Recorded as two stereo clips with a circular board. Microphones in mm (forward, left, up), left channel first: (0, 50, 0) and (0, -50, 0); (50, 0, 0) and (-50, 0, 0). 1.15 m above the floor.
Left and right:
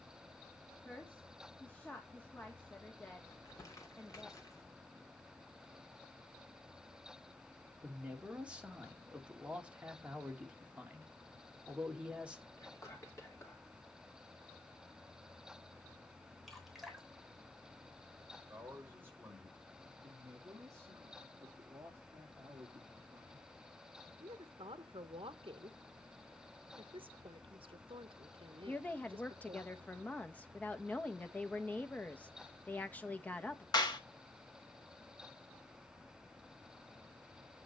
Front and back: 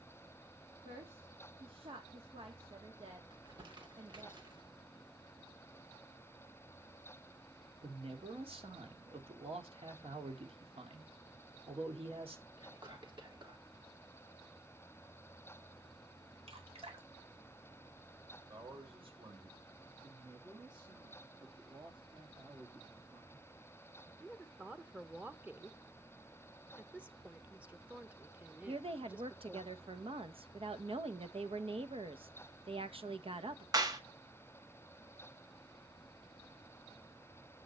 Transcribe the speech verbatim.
First, he shot his wife's brother dead, and left. Never a sign of the lost half hour did he find, although he has cracked that guy. Hours is splendid. Never a sign of the lost half hour did he find. He never thought of her walking. At this point, Mister Thornton came in. Here they had worked together for months without knowing that they were neighbors. They actually got up.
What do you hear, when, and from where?
0.8 s a woman speaking: 165° left, 2.5 m
3.3 s crumpling: 145° left, 3 m
7.8 s a man speaking: 165° right, 2.5 m
12.6 s whispering: 145° left, 4 m
16.5 s dripping: straight behind, 3.5 m
18.5 s a man speaking: 155° right, 5.5 m
20.0 s a man speaking: 150° right, 3 m
24.2 s a woman speaking: 105° right, 1.0 m
28.7 s a woman speaking: 165° left, 1.1 m
33.7 s a clap: 130° left, 2.0 m